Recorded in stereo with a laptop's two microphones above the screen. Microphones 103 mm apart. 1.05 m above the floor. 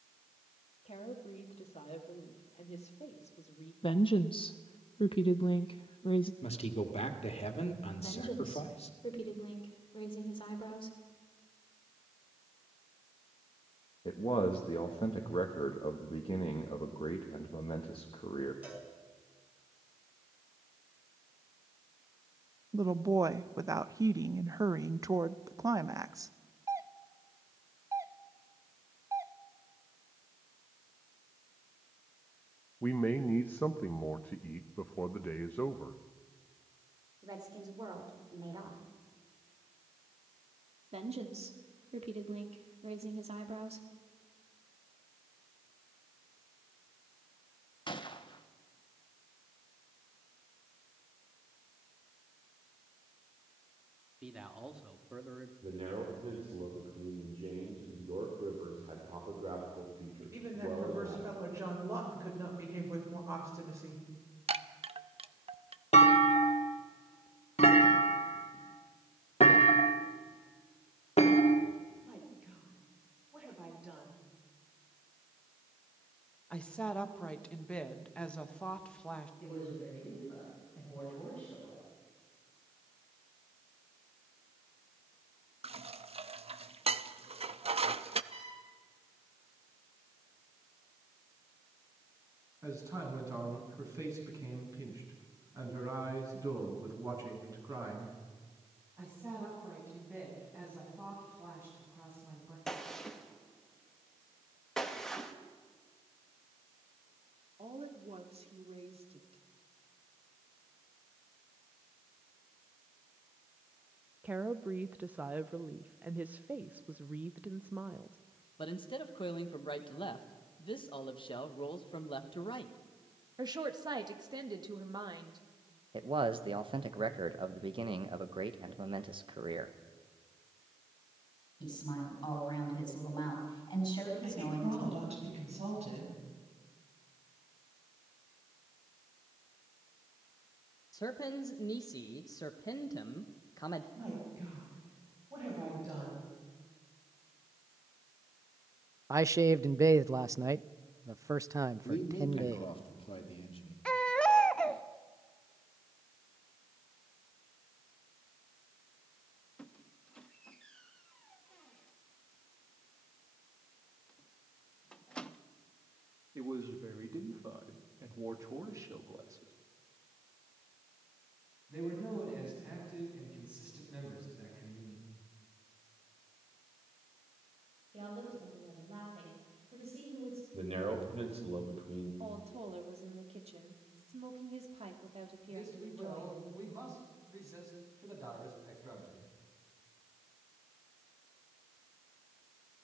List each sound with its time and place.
0.8 s a woman speaking: 75° left (ahead or behind), 1.6 m
3.8 s a woman speaking: 50° left (ahead or behind), 0.6 m
6.4 s a man speaking: 70° left (ahead or behind), 2 m
8.0 s a woman speaking: 50° left (ahead or behind), 2.5 m
14.1 s a man speaking: 50° left (ahead or behind), 1.2 m
18.6 s a cowbell: 15° right (ahead or behind), 4.5 m
22.7 s a woman speaking: 30° right (ahead or behind), 0.5 m
26.7 s a doorbell: 30° right (ahead or behind), 0.7 m
32.8 s a man speaking: 15° left (ahead or behind), 0.6 m
37.2 s a woman speaking: 35° right (ahead or behind), 3 m
40.9 s a woman speaking: 70° right (ahead or behind), 2.5 m
47.9 s a gunshot: 45° left (ahead or behind), 1.0 m
54.2 s a man speaking: 5° right (ahead or behind), 1.8 m
55.6 s a man speaking: 60° right (ahead or behind), 3.5 m
60.3 s a woman speaking: 30° right (ahead or behind), 5 m
64.5 s a chime: 65° right (ahead or behind), 0.6 m
65.9 s a clunk: 75° left (ahead or behind), 1.8 m
72.0 s a woman speaking: 10° right (ahead or behind), 4 m
76.5 s a woman speaking: 10° left (ahead or behind), 1.3 m
79.4 s a man speaking: 10° left (ahead or behind), 7 m
85.6 s dishes clattering: 65° right (ahead or behind), 0.7 m
88.3 s a trumpet: 65° right (ahead or behind), 6.5 m
92.6 s a man speaking: 30° right (ahead or behind), 8.5 m
99.0 s a woman speaking: 25° right (ahead or behind), 9.5 m
102.7 s a gunshot: 5° left (ahead or behind), 1.3 m
107.6 s a woman speaking: 65° right (ahead or behind), 2.5 m
114.2 s a woman speaking: 15° right (ahead or behind), 0.5 m
118.6 s a man speaking: 50° left (ahead or behind), 1.3 m
123.4 s a woman speaking: 40° right (ahead or behind), 2.0 m
125.9 s a man speaking: 50° right (ahead or behind), 1.0 m
131.6 s a woman speaking: 40° left (ahead or behind), 5 m
134.2 s a woman speaking: 75° right (ahead or behind), 7 m
140.9 s a man speaking: 35° left (ahead or behind), 1.1 m
143.9 s a woman speaking: 30° right (ahead or behind), 5.5 m
149.1 s a man speaking: 30° right (ahead or behind), 0.6 m
151.8 s a man speaking: 55° left (ahead or behind), 1.8 m
153.8 s a baby crying: 10° left (ahead or behind), 0.7 m
159.6 s a squeak: 10° left (ahead or behind), 0.9 m
166.3 s a man speaking: 30° right (ahead or behind), 2.5 m
171.7 s a man speaking: 10° right (ahead or behind), 10 m
177.9 s a woman speaking: 65° right (ahead or behind), 5 m
180.5 s a man speaking: 65° right (ahead or behind), 4.5 m
182.2 s a woman speaking: 70° right (ahead or behind), 3 m
185.5 s a man speaking: 30° right (ahead or behind), 9.5 m